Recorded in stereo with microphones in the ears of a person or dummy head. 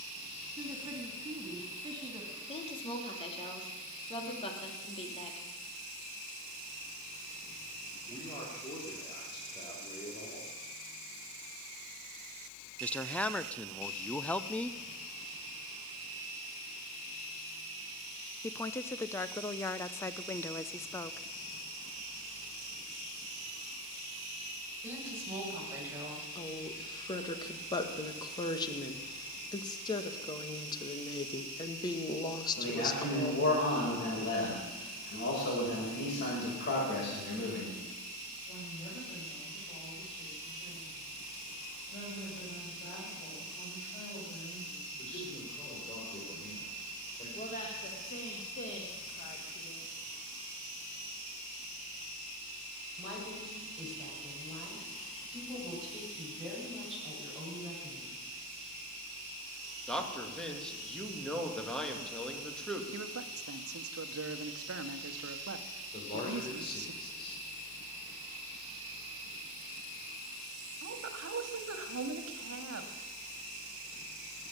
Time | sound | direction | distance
0.6 | a woman speaking | 20° right (ahead or behind) | 1.6 m
2.5 | a woman speaking | 35° left (ahead or behind) | 3 m
8.1 | a man speaking | 30° left (ahead or behind) | 3 m
12.8 | a man speaking | 10° left (ahead or behind) | 0.5 m
18.4 | a woman speaking | 15° left (ahead or behind) | 0.7 m
24.8 | a woman speaking | 10° right (ahead or behind) | 6.5 m
26.4 | a woman speaking | 25° left (ahead or behind) | 1.6 m
32.6 | a man speaking | 70° left (ahead or behind) | 6.5 m
38.5 | a woman speaking | 50° left (ahead or behind) | 8 m
45.0 | a man speaking | 30° left (ahead or behind) | 4.5 m
47.4 | a woman speaking | 35° left (ahead or behind) | 2 m
53.0 | a woman speaking | centre (ahead or behind) | 8.5 m
59.9 | a man speaking | 5° left (ahead or behind) | 2.5 m
62.9 | a man speaking | 70° right (ahead or behind) | 1.0 m
65.9 | a man speaking | 30° left (ahead or behind) | 5.5 m
70.8 | a woman speaking | 80° right | 1.8 m